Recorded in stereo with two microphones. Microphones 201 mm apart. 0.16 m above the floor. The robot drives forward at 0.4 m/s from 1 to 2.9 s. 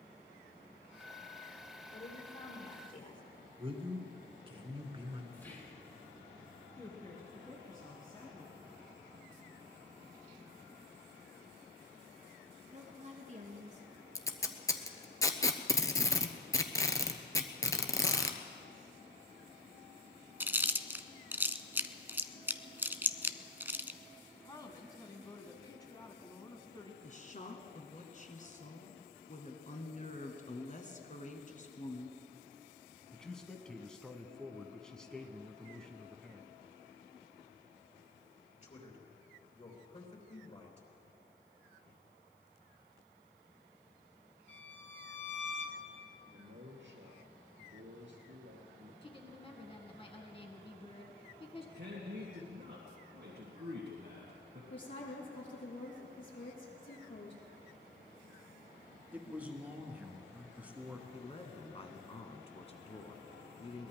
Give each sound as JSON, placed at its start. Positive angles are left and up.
{"t": 1.9, "sound": "a woman speaking", "side_deg": 40, "distance_m": 4.5}
{"t": 3.6, "sound": "a man speaking", "side_deg": -25, "distance_m": 2.0}
{"t": 5.3, "sound": "whispering", "side_deg": 10, "distance_m": 4.5}
{"t": 6.8, "sound": "a woman speaking", "side_deg": 20, "distance_m": 2.0}
{"t": 12.7, "sound": "a woman speaking", "side_deg": -40, "distance_m": 1.6}
{"t": 14.2, "sound": "tape being pulled", "side_deg": 15, "distance_m": 0.9}
{"t": 20.4, "sound": "chewing", "side_deg": -10, "distance_m": 0.5}
{"t": 24.4, "sound": "a woman speaking", "side_deg": 20, "distance_m": 1.3}
{"t": 27.0, "sound": "a woman speaking", "side_deg": 40, "distance_m": 1.7}
{"t": 33.1, "sound": "a man speaking", "side_deg": 5, "distance_m": 1.0}
{"t": 38.6, "sound": "a man speaking", "side_deg": 35, "distance_m": 3.5}
{"t": 44.5, "sound": "a violin", "side_deg": 65, "distance_m": 3.0}
{"t": 46.3, "sound": "a man speaking", "side_deg": -65, "distance_m": 3.5}
{"t": 49.0, "sound": "a woman speaking", "side_deg": 30, "distance_m": 2.0}
{"t": 51.8, "sound": "a man speaking", "side_deg": -60, "distance_m": 2.5}
{"t": 54.7, "sound": "a woman speaking", "side_deg": 65, "distance_m": 5.5}
{"t": 59.1, "sound": "a man speaking", "side_deg": -10, "distance_m": 1.6}
{"t": 61.1, "sound": "a man speaking", "side_deg": 30, "distance_m": 1.4}